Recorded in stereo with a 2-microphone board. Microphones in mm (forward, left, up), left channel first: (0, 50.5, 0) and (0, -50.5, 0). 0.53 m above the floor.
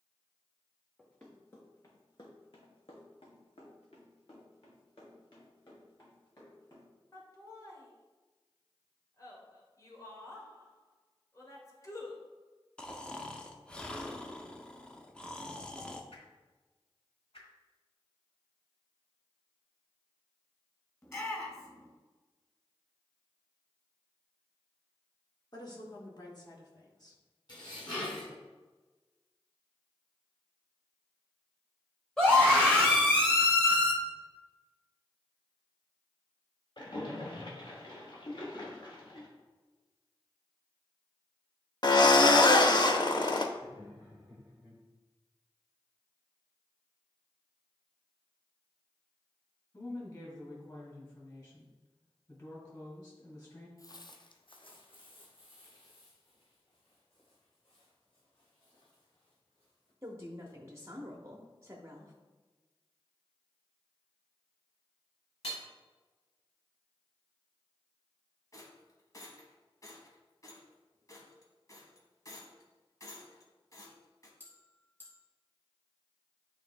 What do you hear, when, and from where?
1.0 s running footsteps: 10° left (ahead or behind), 2.5 m; by 6.9 s 45° left (ahead or behind), 6 m
7.1 s laughter: 35° left (ahead or behind), 1.7 m
12.8 s snoring: 10° left (ahead or behind), 0.6 m
16.1 s a whoosh: 70° left (ahead or behind), 1.2 m
21.0 s a shout: 30° left (ahead or behind), 1.9 m
25.5 s a woman speaking: 45° left (ahead or behind), 1.4 m
27.5 s dishes clattering: 50° left (ahead or behind), 3 m
32.2 s a scream: 10° left (ahead or behind), 1.7 m
36.8 s a splash: 55° left (ahead or behind), 1.3 m
41.8 s a drill: 45° left (ahead or behind), 0.5 m
43.6 s laughter: 20° right (ahead or behind), 1.2 m
49.7 s a woman speaking: 40° left (ahead or behind), 3 m
53.8 s footsteps: 35° left (ahead or behind), 0.6 m; by 59.9 s 55° left (ahead or behind), 5.5 m
60.0 s a woman speaking: 25° right (ahead or behind), 0.7 m
65.4 s hammering: 85° left, 1.2 m
68.5 s a rattle: 35° left (ahead or behind), 1.1 m
74.4 s a bell: 20° left (ahead or behind), 1.9 m